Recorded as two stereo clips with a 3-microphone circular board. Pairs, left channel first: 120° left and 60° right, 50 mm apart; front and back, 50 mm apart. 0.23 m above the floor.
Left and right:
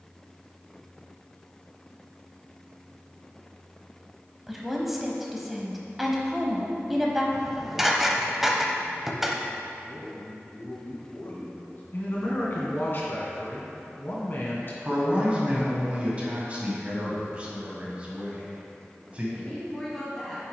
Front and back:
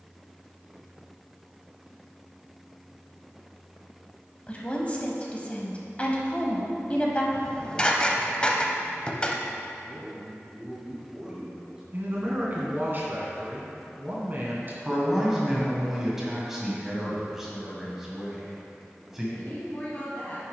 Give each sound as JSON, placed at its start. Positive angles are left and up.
{"t": 4.5, "sound": "a woman speaking", "azimuth_deg": 20, "distance_m": 1.1}
{"t": 7.3, "sound": "dishes clattering", "azimuth_deg": 15, "distance_m": 0.7}
{"t": 9.8, "sound": "a man speaking", "azimuth_deg": 110, "distance_m": 2.0}
{"t": 11.9, "sound": "a man speaking", "azimuth_deg": 145, "distance_m": 2.0}
{"t": 14.8, "sound": "a man speaking", "azimuth_deg": -100, "distance_m": 1.9}
{"t": 19.4, "sound": "a woman speaking", "azimuth_deg": 45, "distance_m": 2.0}